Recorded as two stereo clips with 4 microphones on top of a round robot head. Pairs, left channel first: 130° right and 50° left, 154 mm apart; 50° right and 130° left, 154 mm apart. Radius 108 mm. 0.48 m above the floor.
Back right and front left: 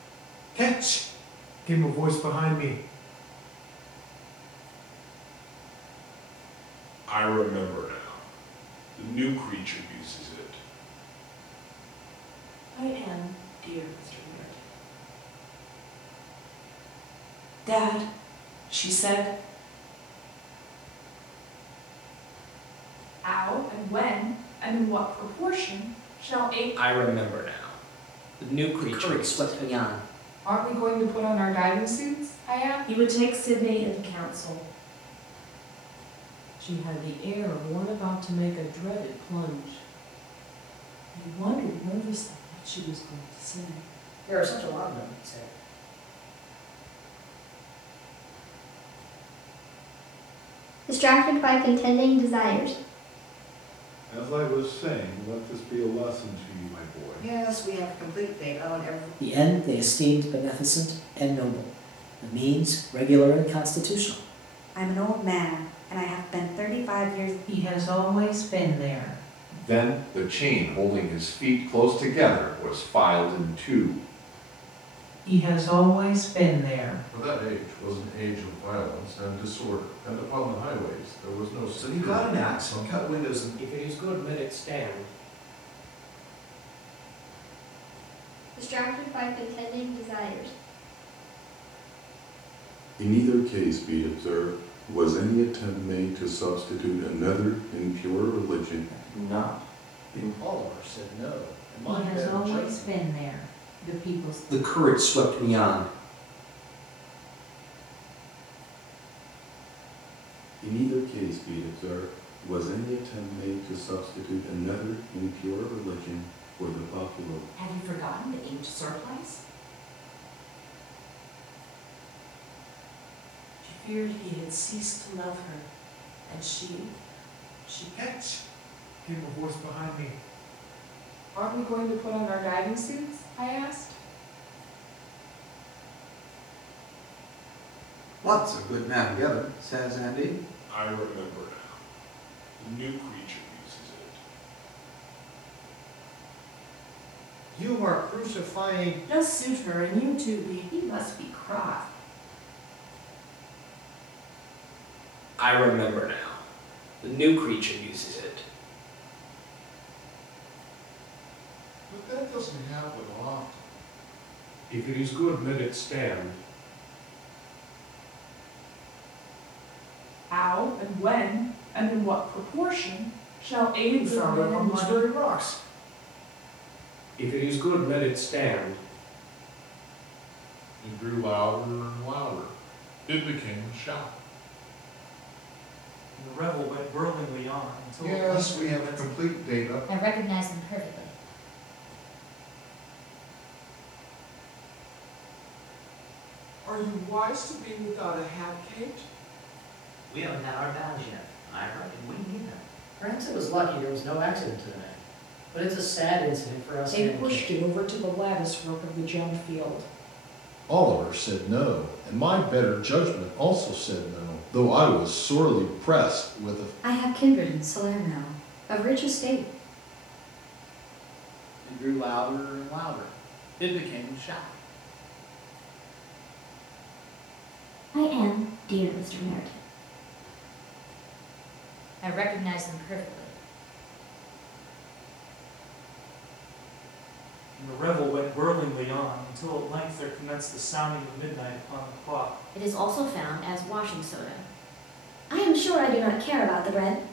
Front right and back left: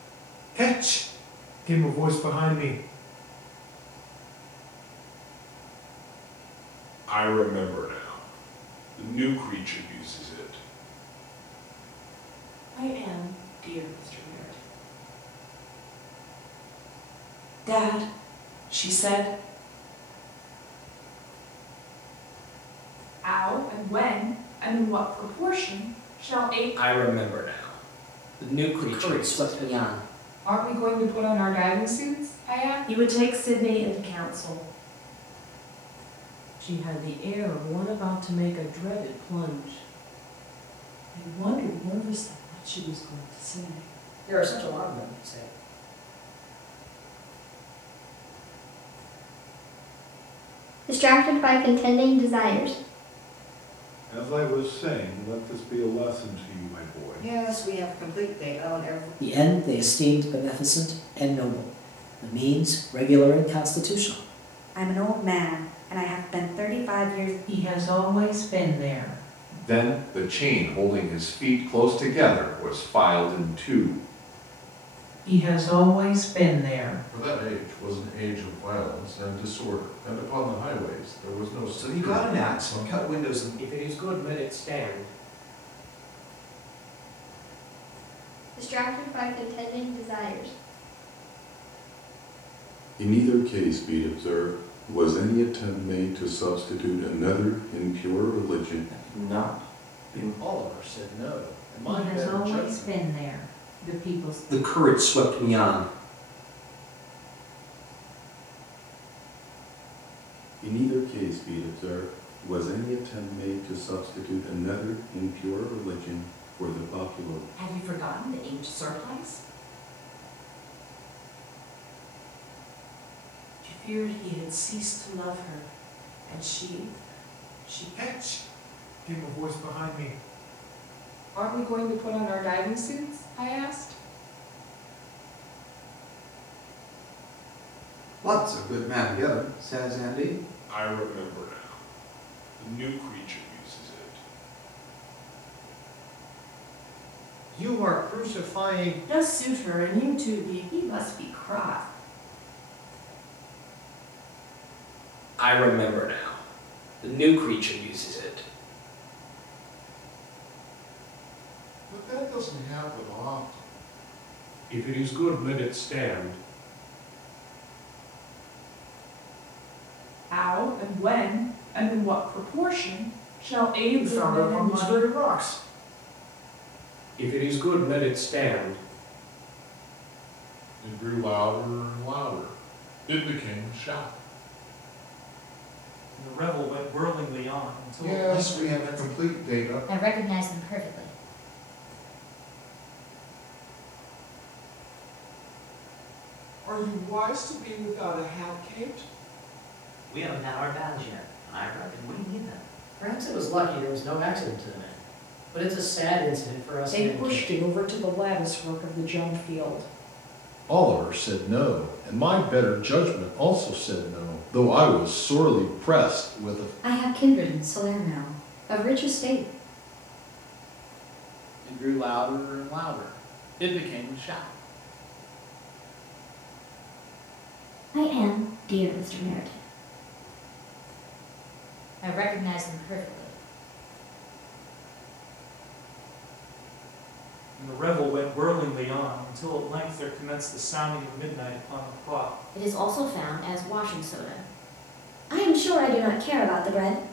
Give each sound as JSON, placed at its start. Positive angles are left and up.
{"t": 0.6, "sound": "a man speaking", "azimuth_deg": -165, "distance_m": 1.0}
{"t": 7.1, "sound": "a man speaking", "azimuth_deg": -50, "distance_m": 1.4}
{"t": 12.8, "sound": "a woman speaking", "azimuth_deg": 75, "distance_m": 1.9}
{"t": 17.7, "sound": "a woman speaking", "azimuth_deg": -35, "distance_m": 1.3}
{"t": 23.2, "sound": "a woman speaking", "azimuth_deg": 75, "distance_m": 1.7}
{"t": 26.8, "sound": "a man speaking", "azimuth_deg": -25, "distance_m": 0.7}
{"t": 28.8, "sound": "a man speaking", "azimuth_deg": 150, "distance_m": 0.8}
{"t": 30.4, "sound": "a woman speaking", "azimuth_deg": 115, "distance_m": 1.8}
{"t": 32.9, "sound": "a woman speaking", "azimuth_deg": 55, "distance_m": 1.7}
{"t": 36.6, "sound": "a woman speaking", "azimuth_deg": -105, "distance_m": 0.7}
{"t": 41.1, "sound": "a woman speaking", "azimuth_deg": 120, "distance_m": 1.9}
{"t": 44.3, "sound": "a man speaking", "azimuth_deg": 85, "distance_m": 1.7}
{"t": 50.9, "sound": "a woman speaking", "azimuth_deg": -175, "distance_m": 0.8}
{"t": 54.1, "sound": "a man speaking", "azimuth_deg": 5, "distance_m": 1.0}
{"t": 57.2, "sound": "a man speaking", "azimuth_deg": -45, "distance_m": 1.3}
{"t": 59.2, "sound": "a man speaking", "azimuth_deg": -5, "distance_m": 0.7}
{"t": 64.8, "sound": "a woman speaking", "azimuth_deg": -175, "distance_m": 0.7}
{"t": 67.5, "sound": "a woman speaking", "azimuth_deg": 145, "distance_m": 1.2}
{"t": 69.7, "sound": "a man speaking", "azimuth_deg": 40, "distance_m": 1.2}
{"t": 75.2, "sound": "a woman speaking", "azimuth_deg": 75, "distance_m": 1.8}
{"t": 77.1, "sound": "a man speaking", "azimuth_deg": 80, "distance_m": 1.6}
{"t": 81.8, "sound": "a man speaking", "azimuth_deg": 60, "distance_m": 1.9}
{"t": 83.6, "sound": "a man speaking", "azimuth_deg": 60, "distance_m": 1.3}
{"t": 88.6, "sound": "a woman speaking", "azimuth_deg": 100, "distance_m": 1.8}
{"t": 93.0, "sound": "a man speaking", "azimuth_deg": -10, "distance_m": 0.9}
{"t": 98.9, "sound": "a man speaking", "azimuth_deg": 150, "distance_m": 1.5}
{"t": 100.4, "sound": "a man speaking", "azimuth_deg": 25, "distance_m": 1.5}
{"t": 101.9, "sound": "a woman speaking", "azimuth_deg": -115, "distance_m": 1.3}
{"t": 104.5, "sound": "a man speaking", "azimuth_deg": 70, "distance_m": 1.4}
{"t": 110.6, "sound": "a man speaking", "azimuth_deg": 75, "distance_m": 1.2}
{"t": 117.6, "sound": "a woman speaking", "azimuth_deg": 55, "distance_m": 1.7}
{"t": 123.6, "sound": "a woman speaking", "azimuth_deg": 80, "distance_m": 1.8}
{"t": 127.9, "sound": "a man speaking", "azimuth_deg": 60, "distance_m": 1.9}
{"t": 131.3, "sound": "a woman speaking", "azimuth_deg": 0, "distance_m": 1.2}
{"t": 138.2, "sound": "a man speaking", "azimuth_deg": 80, "distance_m": 1.5}
{"t": 140.7, "sound": "a man speaking", "azimuth_deg": 45, "distance_m": 1.5}
{"t": 147.5, "sound": "a man speaking", "azimuth_deg": 55, "distance_m": 1.5}
{"t": 149.1, "sound": "a woman speaking", "azimuth_deg": 40, "distance_m": 1.5}
{"t": 150.7, "sound": "a woman speaking", "azimuth_deg": 90, "distance_m": 1.0}
{"t": 155.4, "sound": "a man speaking", "azimuth_deg": -5, "distance_m": 1.2}
{"t": 161.9, "sound": "a man speaking", "azimuth_deg": 65, "distance_m": 1.8}
{"t": 164.7, "sound": "a man speaking", "azimuth_deg": 115, "distance_m": 1.9}
{"t": 170.3, "sound": "a woman speaking", "azimuth_deg": 110, "distance_m": 1.2}
{"t": 174.0, "sound": "a man speaking", "azimuth_deg": -170, "distance_m": 1.1}
{"t": 177.2, "sound": "a man speaking", "azimuth_deg": 175, "distance_m": 1.2}
{"t": 180.8, "sound": "a man speaking", "azimuth_deg": 130, "distance_m": 1.2}
{"t": 186.2, "sound": "a man speaking", "azimuth_deg": 105, "distance_m": 1.6}
{"t": 188.0, "sound": "a man speaking", "azimuth_deg": -50, "distance_m": 1.2}
{"t": 189.9, "sound": "a woman speaking", "azimuth_deg": -95, "distance_m": 0.8}
{"t": 196.7, "sound": "a woman speaking", "azimuth_deg": 125, "distance_m": 1.9}
{"t": 200.1, "sound": "a man speaking", "azimuth_deg": 70, "distance_m": 1.9}
{"t": 203.0, "sound": "a man speaking", "azimuth_deg": 75, "distance_m": 1.6}
{"t": 206.9, "sound": "a woman speaking", "azimuth_deg": 60, "distance_m": 1.1}
{"t": 210.7, "sound": "a man speaking", "azimuth_deg": 65, "distance_m": 0.7}
{"t": 216.8, "sound": "a woman speaking", "azimuth_deg": 105, "distance_m": 1.4}
{"t": 221.7, "sound": "a man speaking", "azimuth_deg": -170, "distance_m": 0.7}
{"t": 227.9, "sound": "a woman speaking", "azimuth_deg": -65, "distance_m": 0.9}
{"t": 232.0, "sound": "a woman speaking", "azimuth_deg": -50, "distance_m": 0.8}
{"t": 237.6, "sound": "a man speaking", "azimuth_deg": -175, "distance_m": 1.3}
{"t": 242.6, "sound": "a woman speaking", "azimuth_deg": -30, "distance_m": 0.8}
{"t": 245.3, "sound": "a woman speaking", "azimuth_deg": 160, "distance_m": 1.1}